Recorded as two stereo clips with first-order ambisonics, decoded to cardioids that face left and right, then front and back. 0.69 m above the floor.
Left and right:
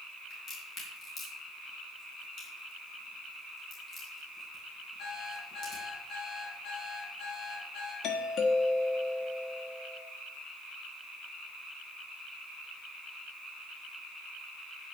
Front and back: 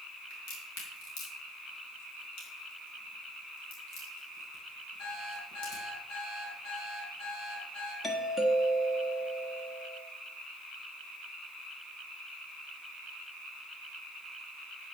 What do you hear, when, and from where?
0.3 s a crack: 30° left, 4.5 m
5.0 s an alarm clock: 30° left, 6 m
8.0 s a doorbell: 80° left, 1.2 m